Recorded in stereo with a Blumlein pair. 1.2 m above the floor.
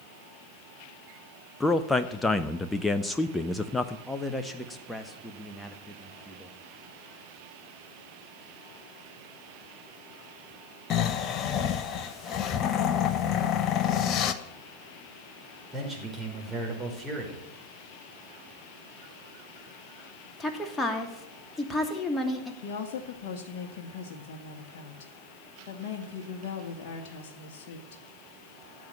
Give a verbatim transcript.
Burl thanked Diamond and began sweeping as if nothing. All that I should express would be inadequate and futile. Then she became a veritable fury. Chapter five. Deposit your money in... He also proposed to make him presents on that account. At length he rebelled with Aratas in his suit.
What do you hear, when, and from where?
1.6 s a man speaking: 10° left, 0.8 m
4.1 s a man speaking: 5° left, 1.8 m
10.9 s snoring: 30° left, 1.1 m
15.7 s a man speaking: 15° right, 5.5 m
20.4 s a woman speaking: 10° left, 2.5 m
22.6 s a woman speaking: 45° left, 1.9 m